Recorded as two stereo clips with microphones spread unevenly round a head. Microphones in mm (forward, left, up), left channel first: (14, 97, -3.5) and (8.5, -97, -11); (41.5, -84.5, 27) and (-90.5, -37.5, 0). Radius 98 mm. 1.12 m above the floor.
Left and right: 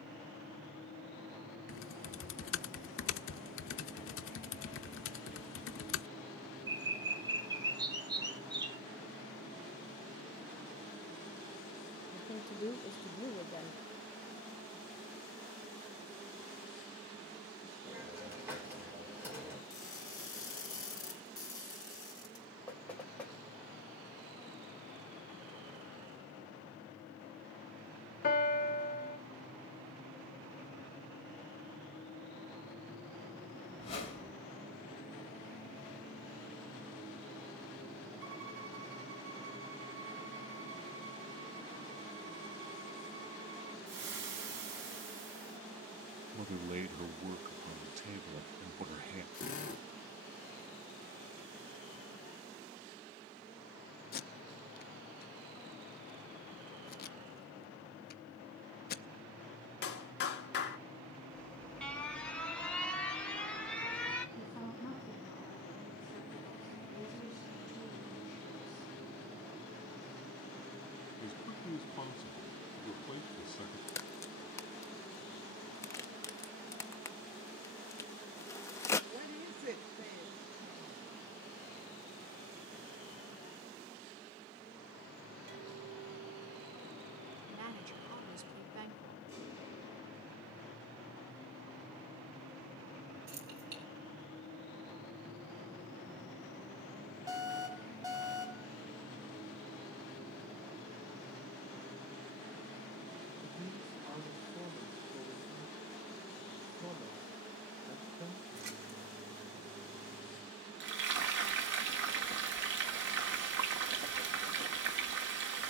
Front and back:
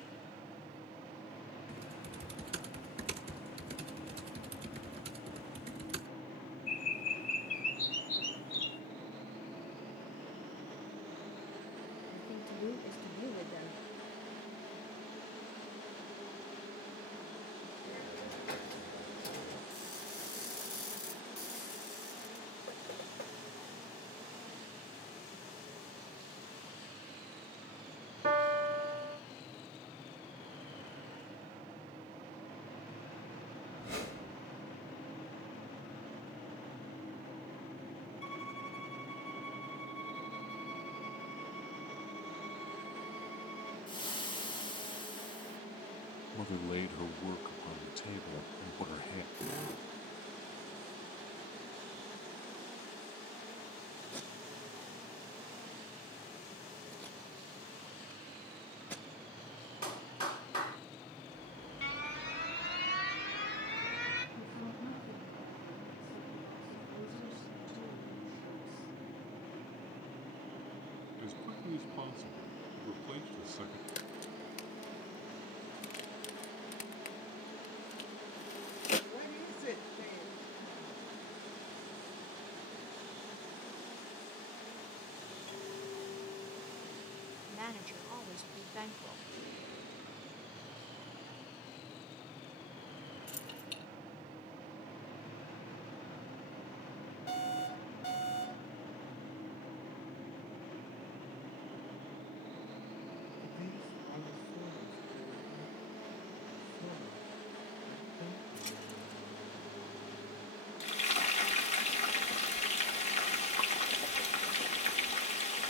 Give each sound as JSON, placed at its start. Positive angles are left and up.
{"t": 1.7, "sound": "typing on a keyboard", "azimuth_deg": 95, "distance_m": 0.6}
{"t": 6.7, "sound": "a bird", "azimuth_deg": -25, "distance_m": 2.0}
{"t": 12.1, "sound": "a woman speaking", "azimuth_deg": 15, "distance_m": 0.7}
{"t": 17.9, "sound": "a hiss", "azimuth_deg": -15, "distance_m": 5.5}
{"t": 19.7, "sound": "crushing", "azimuth_deg": 15, "distance_m": 5.5}
{"t": 22.7, "sound": "knocking", "azimuth_deg": 5, "distance_m": 4.0}
{"t": 28.2, "sound": "a piano", "azimuth_deg": 105, "distance_m": 1.0}
{"t": 33.8, "sound": "a whoosh", "azimuth_deg": 25, "distance_m": 6.0}
{"t": 38.2, "sound": "a violin", "azimuth_deg": -65, "distance_m": 1.9}
{"t": 43.9, "sound": "frying", "azimuth_deg": -65, "distance_m": 2.0}
{"t": 46.3, "sound": "a man speaking", "azimuth_deg": -65, "distance_m": 0.5}
{"t": 49.3, "sound": "a drill", "azimuth_deg": 40, "distance_m": 2.5}
{"t": 54.1, "sound": "tape being pulled", "azimuth_deg": 55, "distance_m": 0.6}
{"t": 59.8, "sound": "a clap", "azimuth_deg": 50, "distance_m": 1.6}
{"t": 61.3, "sound": "an alarm", "azimuth_deg": 5, "distance_m": 1.8}
{"t": 64.3, "sound": "a woman speaking", "azimuth_deg": 5, "distance_m": 9.0}
{"t": 71.2, "sound": "a man speaking", "azimuth_deg": 150, "distance_m": 0.8}
{"t": 73.9, "sound": "a crack", "azimuth_deg": 15, "distance_m": 0.6}
{"t": 79.1, "sound": "a woman speaking", "azimuth_deg": -45, "distance_m": 1.7}
{"t": 85.5, "sound": "a clink", "azimuth_deg": -60, "distance_m": 4.0}
{"t": 87.5, "sound": "a woman speaking", "azimuth_deg": -115, "distance_m": 0.9}
{"t": 89.3, "sound": "an explosion", "azimuth_deg": -15, "distance_m": 10.0}
{"t": 93.3, "sound": "keys jangling", "azimuth_deg": -50, "distance_m": 4.0}
{"t": 97.3, "sound": "an alarm", "azimuth_deg": -20, "distance_m": 5.5}
{"t": 103.4, "sound": "a man speaking", "azimuth_deg": -20, "distance_m": 1.7}
{"t": 108.5, "sound": "a splash", "azimuth_deg": -50, "distance_m": 4.5}
{"t": 110.8, "sound": "frying", "azimuth_deg": -60, "distance_m": 1.9}